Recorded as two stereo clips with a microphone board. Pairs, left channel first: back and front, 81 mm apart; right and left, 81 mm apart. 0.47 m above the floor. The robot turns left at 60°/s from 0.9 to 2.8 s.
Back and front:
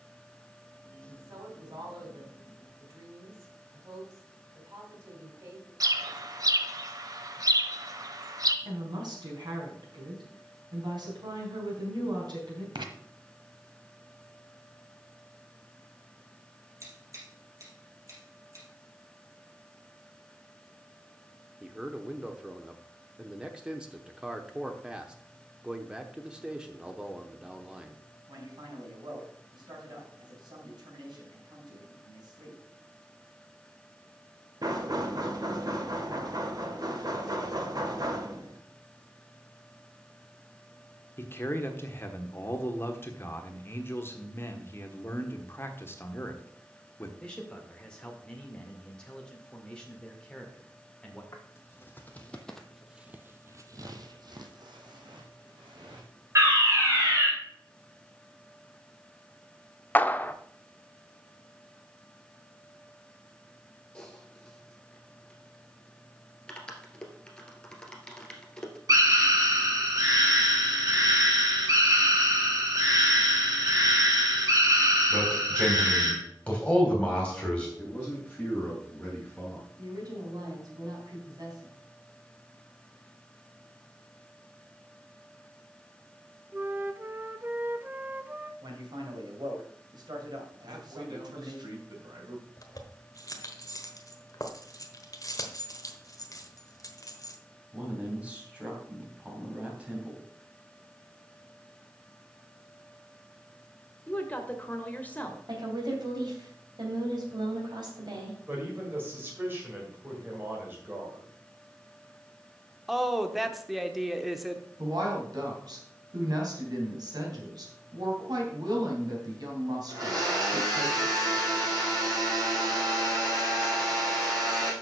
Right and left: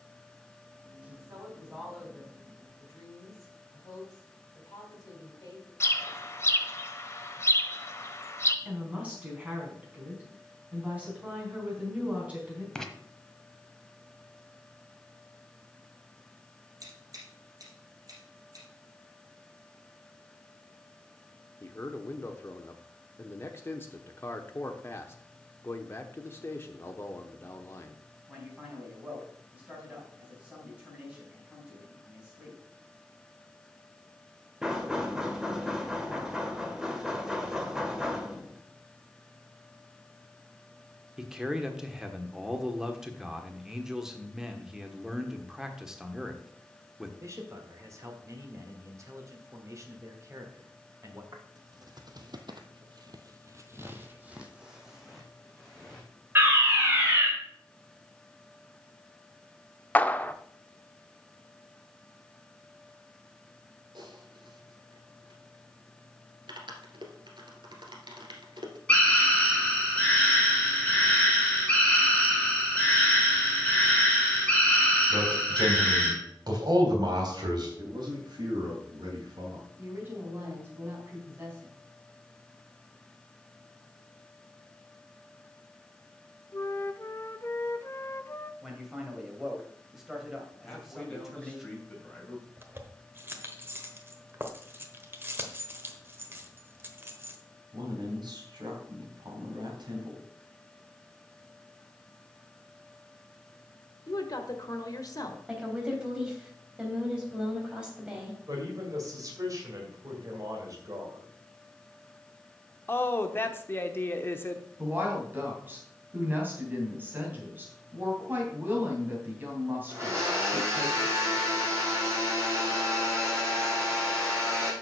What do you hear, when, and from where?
1.1 s a woman speaking: 60° left, 3 m; by 5.7 s 45° right, 3 m
5.8 s a bird: 35° right, 0.8 m
8.7 s a woman speaking: 20° left, 4.5 m
12.8 s writing: 5° right, 1.1 m
16.8 s scissors: 50° left, 3.5 m
21.6 s a man speaking: 70° right, 0.8 m
28.3 s a man speaking: 15° left, 5 m
34.6 s knocking: 10° left, 1.4 m
41.2 s a man speaking: 165° left, 1.2 m
47.2 s a man speaking: 105° left, 1.8 m
51.3 s footsteps: 125° left, 1.8 m; by 56.1 s 5° right, 2.5 m
56.4 s a fire alarm: 35° left, 3.5 m
60.0 s a clap: 140° right, 0.5 m
64.0 s typing on a keyboard: 100° left, 1.5 m
68.9 s a scream: 20° right, 1.7 m
75.1 s a man speaking: 105° left, 3 m
77.8 s a man speaking: 95° left, 3 m
79.8 s a woman speaking: 30° left, 3.5 m
86.5 s a flute: 55° right, 0.6 m
88.6 s a man speaking: 5° left, 2 m
90.7 s a man speaking: 15° right, 2.5 m
92.6 s keys jangling: 145° left, 1.1 m
97.7 s a man speaking: 75° left, 3.5 m
104.1 s a woman speaking: 115° right, 1.3 m
105.5 s a woman speaking: 10° left, 3 m
108.5 s a man speaking: 60° left, 2.5 m
112.9 s a woman speaking: 85° right, 0.9 m
114.8 s a woman speaking: 25° left, 3 m
119.9 s a blender: 35° left, 4 m